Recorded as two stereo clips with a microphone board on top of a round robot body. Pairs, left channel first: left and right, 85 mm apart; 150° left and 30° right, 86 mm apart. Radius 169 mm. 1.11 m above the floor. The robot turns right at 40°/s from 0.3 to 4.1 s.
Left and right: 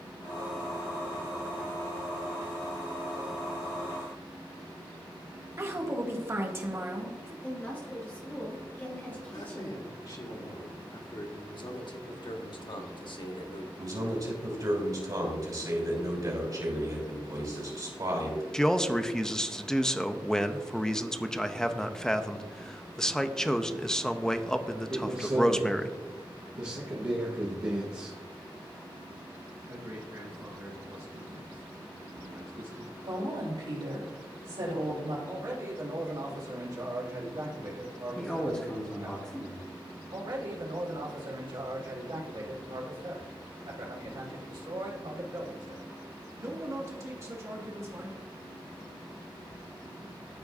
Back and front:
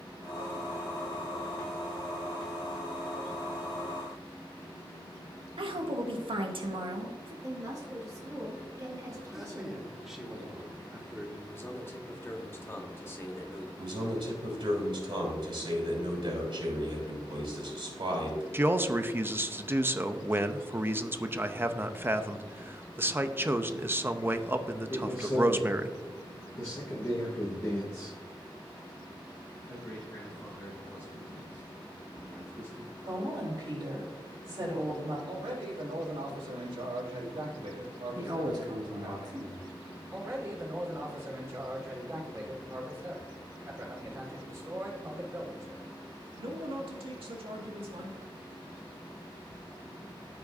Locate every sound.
5.6 s a woman speaking: 30° right, 1.3 m
7.4 s a woman speaking: 20° left, 1.6 m
9.3 s a man speaking: 55° left, 1.8 m
11.5 s a man speaking: 90° left, 1.3 m
13.8 s a man speaking: 45° right, 3 m
18.5 s a man speaking: 10° left, 0.7 m
24.9 s a man speaking: 145° right, 1.2 m
29.7 s a man speaking: 145° right, 1.9 m
33.0 s a woman speaking: 70° right, 3.5 m
35.3 s a man speaking: 40° right, 2.5 m
38.1 s a man speaking: 10° left, 1.8 m
40.1 s a man speaking: 90° right, 3.5 m
46.4 s a man speaking: 35° right, 1.9 m